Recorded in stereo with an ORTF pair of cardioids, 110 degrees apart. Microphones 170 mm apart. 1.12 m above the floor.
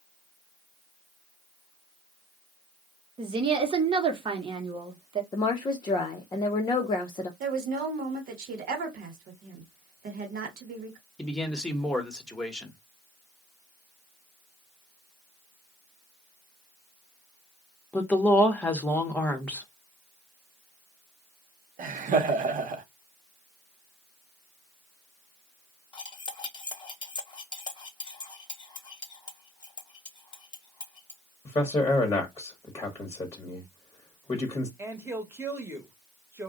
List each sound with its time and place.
3.2 s a woman speaking: 30° right, 1.0 m
5.3 s a woman speaking: 25° left, 0.6 m
7.4 s a woman speaking: 60° right, 1.3 m
11.2 s a man speaking: 5° left, 1.1 m
17.9 s a woman speaking: 10° left, 0.9 m
21.8 s laughter: 55° right, 0.9 m
25.9 s cutlery clinking: 30° left, 0.9 m
31.4 s a man speaking: 15° left, 1.0 m
34.8 s a woman speaking: 15° right, 1.2 m